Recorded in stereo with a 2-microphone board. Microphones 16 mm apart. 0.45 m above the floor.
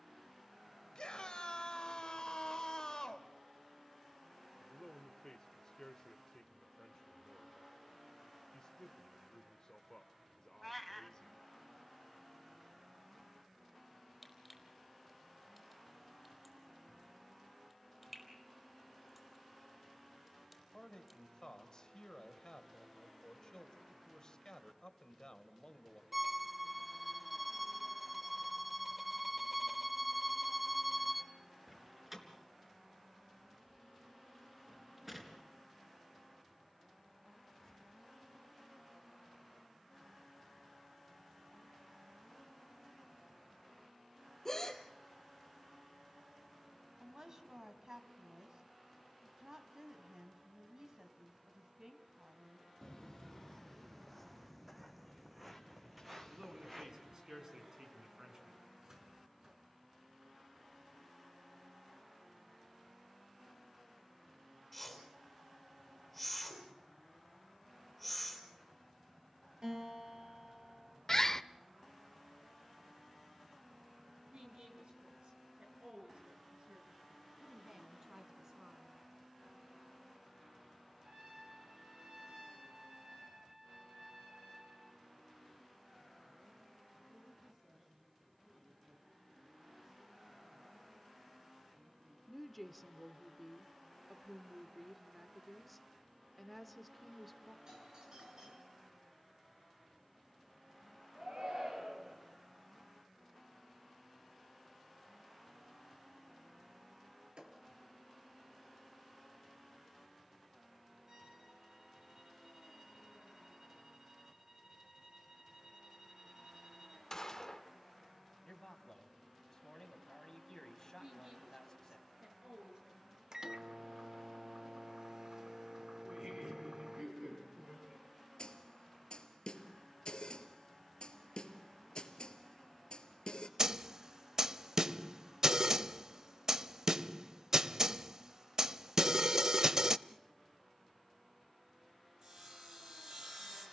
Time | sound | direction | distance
0.9 | a scream | 60° left (ahead or behind) | 2.5 m
4.6 | a man speaking | 45° left (ahead or behind) | 1.0 m
10.6 | a cat meowing | centre (ahead or behind) | 1.0 m
14.2 | crushing | 5° right (ahead or behind) | 4.5 m
20.7 | a man speaking | 45° left (ahead or behind) | 2.5 m
26.1 | a violin | 10° right (ahead or behind) | 0.8 m
31.7 | a door slam | 15° right (ahead or behind) | 4 m
37.6 | a whoosh | 25° left (ahead or behind) | 4.5 m
44.5 | a gasp | 30° left (ahead or behind) | 1.9 m
47.0 | a woman speaking | 35° right (ahead or behind) | 2.5 m
52.8 | footsteps | 45° left (ahead or behind) | 0.9 m
56.2 | a man speaking | 40° right (ahead or behind) | 4.5 m
58.7 | a cupboard door | 45° right (ahead or behind) | 6 m
64.7 | a whoosh | 5° left (ahead or behind) | 3.5 m
69.6 | a guitar | 50° right (ahead or behind) | 9.5 m
71.1 | a bird | 25° left (ahead or behind) | 0.5 m
74.3 | a woman speaking | 80° right | 5.5 m
77.4 | a woman speaking | 30° right (ahead or behind) | 4 m
81.0 | a trumpet | 80° right | 9.5 m
87.1 | a woman speaking | 50° right (ahead or behind) | 8.5 m
92.3 | a woman speaking | centre (ahead or behind) | 0.9 m
97.7 | a doorbell | 50° right (ahead or behind) | 7 m
101.2 | a shout | 55° right (ahead or behind) | 8 m
107.4 | a thud | 70° right (ahead or behind) | 3.5 m
111.1 | a violin | 45° right (ahead or behind) | 3.5 m
117.1 | a gunshot | 30° left (ahead or behind) | 1.4 m
118.4 | a man speaking | 30° left (ahead or behind) | 3 m
121.0 | a woman speaking | 55° right (ahead or behind) | 6 m
123.3 | a microwave | 40° right (ahead or behind) | 0.6 m
126.0 | laughter | 45° right (ahead or behind) | 8.5 m
128.4 | a snare drum | 75° left (ahead or behind) | 1.6 m
133.6 | a snare drum | 40° right (ahead or behind) | 0.5 m
142.2 | sawing | 60° right (ahead or behind) | 9.5 m